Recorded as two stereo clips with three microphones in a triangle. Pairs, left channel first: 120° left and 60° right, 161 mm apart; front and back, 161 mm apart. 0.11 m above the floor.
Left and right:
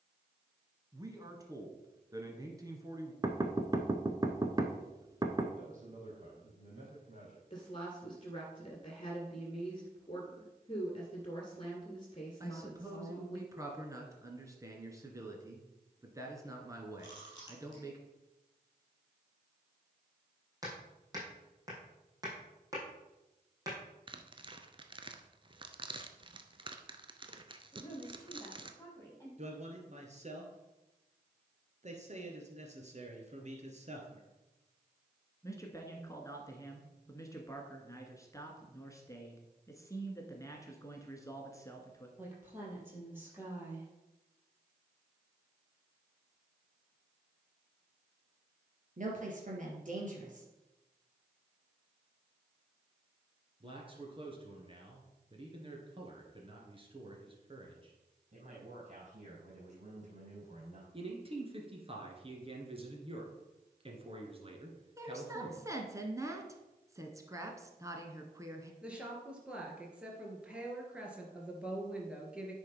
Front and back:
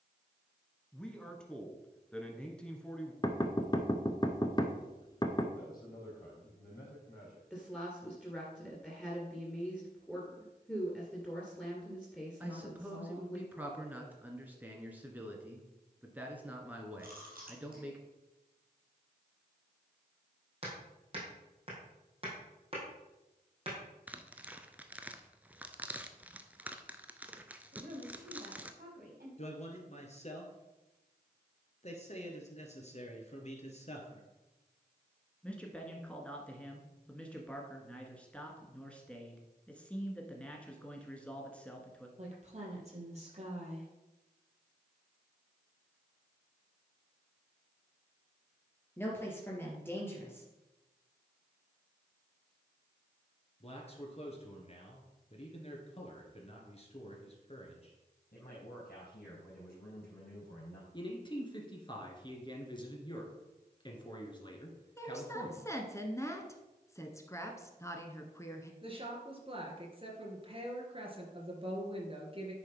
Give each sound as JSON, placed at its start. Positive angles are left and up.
{"t": 0.9, "sound": "a man speaking", "azimuth_deg": -75, "distance_m": 1.2}
{"t": 3.2, "sound": "knocking", "azimuth_deg": -20, "distance_m": 0.8}
{"t": 5.5, "sound": "a man speaking", "azimuth_deg": -20, "distance_m": 4.5}
{"t": 7.5, "sound": "a woman speaking", "azimuth_deg": 80, "distance_m": 1.7}
{"t": 12.4, "sound": "a man speaking", "azimuth_deg": -110, "distance_m": 1.5}
{"t": 17.0, "sound": "chewing", "azimuth_deg": -175, "distance_m": 3.5}
{"t": 20.6, "sound": "hammering", "azimuth_deg": -125, "distance_m": 3.5}
{"t": 24.1, "sound": "tearing paper", "azimuth_deg": -100, "distance_m": 0.6}
{"t": 27.7, "sound": "a woman speaking", "azimuth_deg": -170, "distance_m": 4.5}
{"t": 29.4, "sound": "a man speaking", "azimuth_deg": -30, "distance_m": 1.7}
{"t": 35.4, "sound": "a man speaking", "azimuth_deg": 75, "distance_m": 1.4}
{"t": 42.2, "sound": "a woman speaking", "azimuth_deg": -135, "distance_m": 3.5}
{"t": 49.0, "sound": "a woman speaking", "azimuth_deg": -75, "distance_m": 2.5}
{"t": 53.6, "sound": "a man speaking", "azimuth_deg": -20, "distance_m": 2.0}
{"t": 58.3, "sound": "a man speaking", "azimuth_deg": -20, "distance_m": 4.5}
{"t": 60.9, "sound": "a man speaking", "azimuth_deg": -40, "distance_m": 1.6}
{"t": 65.0, "sound": "a woman speaking", "azimuth_deg": -35, "distance_m": 1.1}
{"t": 68.8, "sound": "a woman speaking", "azimuth_deg": -140, "distance_m": 2.5}